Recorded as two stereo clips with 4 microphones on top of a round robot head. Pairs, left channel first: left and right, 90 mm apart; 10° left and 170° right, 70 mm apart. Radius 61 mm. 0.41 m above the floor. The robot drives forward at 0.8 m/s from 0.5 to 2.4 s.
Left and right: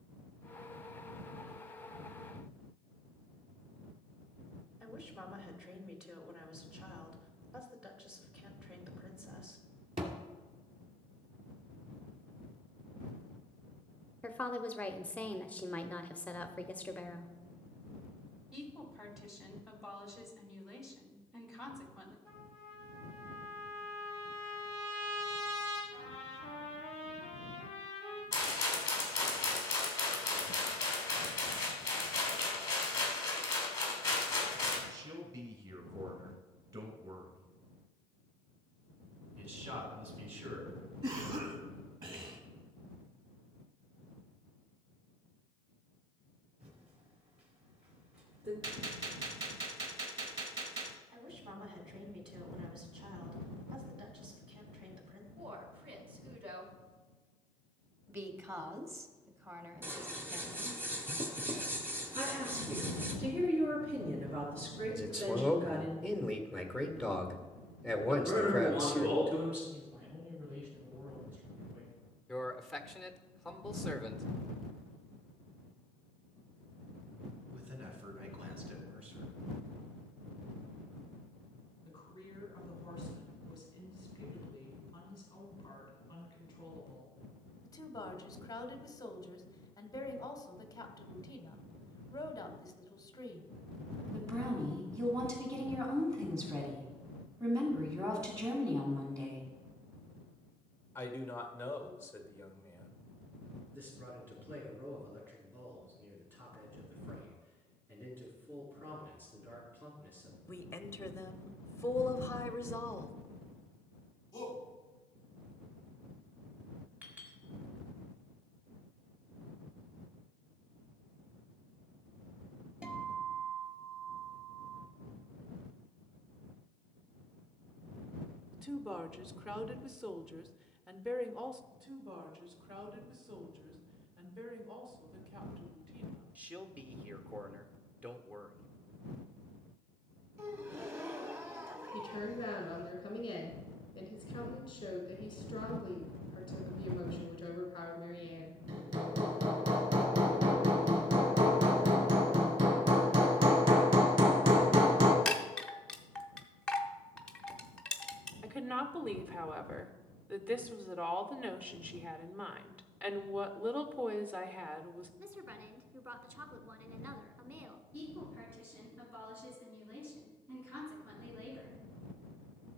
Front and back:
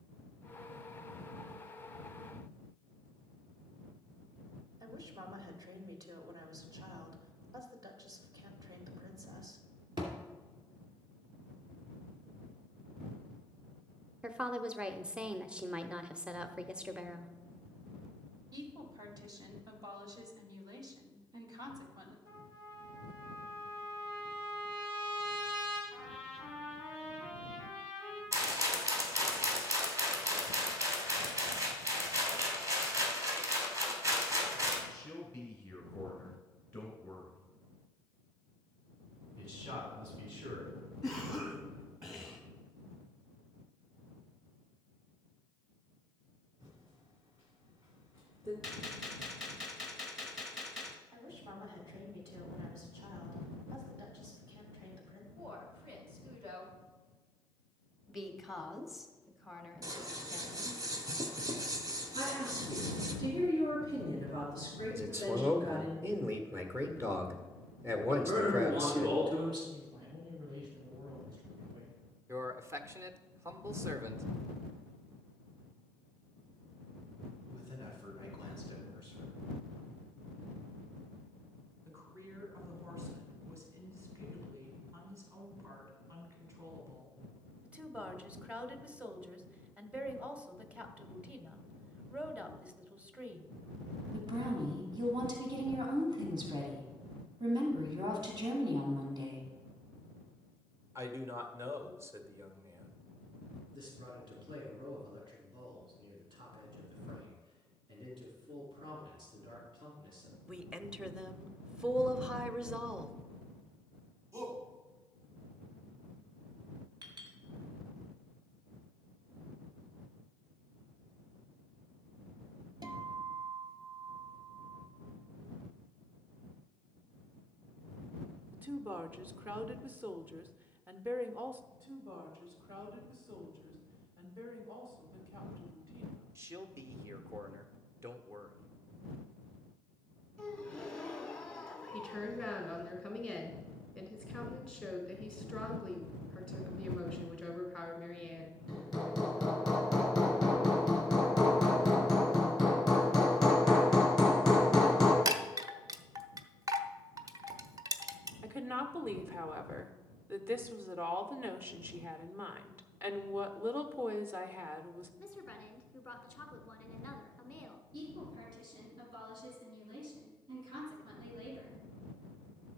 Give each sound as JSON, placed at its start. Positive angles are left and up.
{"t": 4.8, "sound": "a woman speaking", "azimuth_deg": -170, "distance_m": 1.9}
{"t": 10.0, "sound": "a thud", "azimuth_deg": -125, "distance_m": 2.0}
{"t": 14.2, "sound": "a woman speaking", "azimuth_deg": 140, "distance_m": 0.8}
{"t": 18.5, "sound": "a woman speaking", "azimuth_deg": 180, "distance_m": 2.5}
{"t": 22.2, "sound": "a trumpet", "azimuth_deg": 175, "distance_m": 6.0}
{"t": 25.9, "sound": "a trumpet", "azimuth_deg": 120, "distance_m": 5.0}
{"t": 28.3, "sound": "a rattle", "azimuth_deg": 155, "distance_m": 3.0}
{"t": 34.9, "sound": "a man speaking", "azimuth_deg": -70, "distance_m": 2.0}
{"t": 39.4, "sound": "a man speaking", "azimuth_deg": -115, "distance_m": 4.0}
{"t": 41.0, "sound": "a cough", "azimuth_deg": -80, "distance_m": 3.0}
{"t": 46.6, "sound": "typing on a keyboard", "azimuth_deg": -110, "distance_m": 2.5}
{"t": 48.6, "sound": "a gunshot", "azimuth_deg": -80, "distance_m": 2.0}
{"t": 51.1, "sound": "a woman speaking", "azimuth_deg": -120, "distance_m": 3.5}
{"t": 55.4, "sound": "a woman speaking", "azimuth_deg": -110, "distance_m": 3.0}
{"t": 58.1, "sound": "a woman speaking", "azimuth_deg": -90, "distance_m": 1.4}
{"t": 59.8, "sound": "scissors", "azimuth_deg": -155, "distance_m": 1.2}
{"t": 62.1, "sound": "a woman speaking", "azimuth_deg": -155, "distance_m": 5.5}
{"t": 64.9, "sound": "a man speaking", "azimuth_deg": -170, "distance_m": 1.7}
{"t": 68.1, "sound": "a man speaking", "azimuth_deg": -170, "distance_m": 5.0}
{"t": 69.7, "sound": "a man speaking", "azimuth_deg": -160, "distance_m": 3.0}
{"t": 72.3, "sound": "a man speaking", "azimuth_deg": 175, "distance_m": 1.0}
{"t": 77.5, "sound": "a man speaking", "azimuth_deg": -115, "distance_m": 3.0}
{"t": 81.8, "sound": "a woman speaking", "azimuth_deg": 150, "distance_m": 3.5}
{"t": 87.6, "sound": "a woman speaking", "azimuth_deg": 125, "distance_m": 1.6}
{"t": 94.1, "sound": "a woman speaking", "azimuth_deg": -150, "distance_m": 2.5}
{"t": 101.0, "sound": "a man speaking", "azimuth_deg": 155, "distance_m": 1.6}
{"t": 103.7, "sound": "a man speaking", "azimuth_deg": -160, "distance_m": 5.0}
{"t": 110.5, "sound": "a woman speaking", "azimuth_deg": 125, "distance_m": 0.9}
{"t": 114.3, "sound": "a shout", "azimuth_deg": 145, "distance_m": 4.0}
{"t": 117.0, "sound": "a clink", "azimuth_deg": -165, "distance_m": 2.0}
{"t": 122.8, "sound": "a guitar", "azimuth_deg": -170, "distance_m": 1.4}
{"t": 128.5, "sound": "a woman speaking", "azimuth_deg": -170, "distance_m": 0.8}
{"t": 131.7, "sound": "a woman speaking", "azimuth_deg": -120, "distance_m": 2.0}
{"t": 136.3, "sound": "a man speaking", "azimuth_deg": -155, "distance_m": 1.0}
{"t": 140.4, "sound": "a gasp", "azimuth_deg": -55, "distance_m": 0.9}
{"t": 141.9, "sound": "a woman speaking", "azimuth_deg": 110, "distance_m": 1.9}
{"t": 148.7, "sound": "hammering", "azimuth_deg": -75, "distance_m": 2.5}
{"t": 155.2, "sound": "a chime", "azimuth_deg": 170, "distance_m": 0.8}
{"t": 158.4, "sound": "a woman speaking", "azimuth_deg": -145, "distance_m": 1.0}
{"t": 165.2, "sound": "a woman speaking", "azimuth_deg": -55, "distance_m": 1.3}
{"t": 167.9, "sound": "a woman speaking", "azimuth_deg": -165, "distance_m": 4.5}